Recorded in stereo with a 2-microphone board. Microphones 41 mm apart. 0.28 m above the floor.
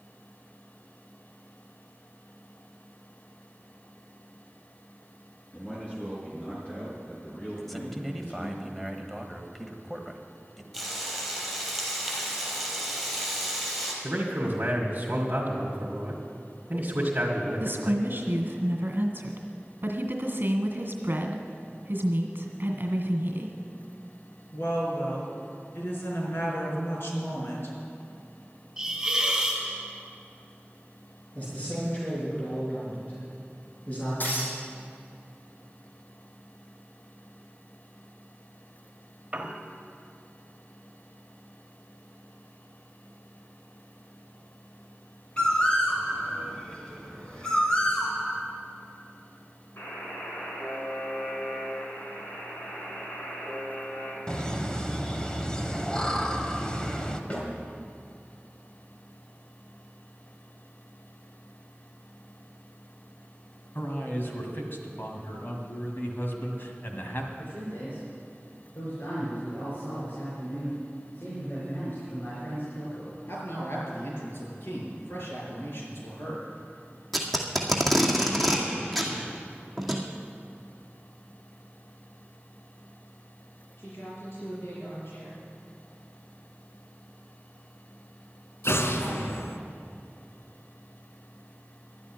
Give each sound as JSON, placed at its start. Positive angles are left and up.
{"t": 5.5, "sound": "a man speaking", "side_deg": 25, "distance_m": 4.0}
{"t": 7.6, "sound": "a man speaking", "side_deg": 0, "distance_m": 1.3}
{"t": 10.7, "sound": "frying", "side_deg": 5, "distance_m": 3.5}
{"t": 14.0, "sound": "a man speaking", "side_deg": -35, "distance_m": 2.0}
{"t": 17.6, "sound": "a woman speaking", "side_deg": -50, "distance_m": 1.9}
{"t": 24.5, "sound": "a woman speaking", "side_deg": 60, "distance_m": 4.0}
{"t": 28.8, "sound": "a hiss", "side_deg": -10, "distance_m": 2.5}
{"t": 31.4, "sound": "a man speaking", "side_deg": 30, "distance_m": 5.0}
{"t": 34.2, "sound": "breaking glass", "side_deg": 45, "distance_m": 5.5}
{"t": 39.3, "sound": "a piano", "side_deg": -25, "distance_m": 1.4}
{"t": 45.4, "sound": "a bird", "side_deg": 25, "distance_m": 2.5}
{"t": 49.8, "sound": "a buzzer", "side_deg": 65, "distance_m": 3.5}
{"t": 54.3, "sound": "laughter", "side_deg": 20, "distance_m": 1.2}
{"t": 57.3, "sound": "a snare drum", "side_deg": 30, "distance_m": 3.5}
{"t": 63.8, "sound": "a man speaking", "side_deg": 55, "distance_m": 1.9}
{"t": 67.4, "sound": "a man speaking", "side_deg": 50, "distance_m": 5.0}
{"t": 73.3, "sound": "a man speaking", "side_deg": 65, "distance_m": 5.0}
{"t": 77.1, "sound": "tape being pulled", "side_deg": 0, "distance_m": 1.9}
{"t": 83.8, "sound": "a woman speaking", "side_deg": 65, "distance_m": 5.0}
{"t": 88.6, "sound": "an explosion", "side_deg": 75, "distance_m": 1.1}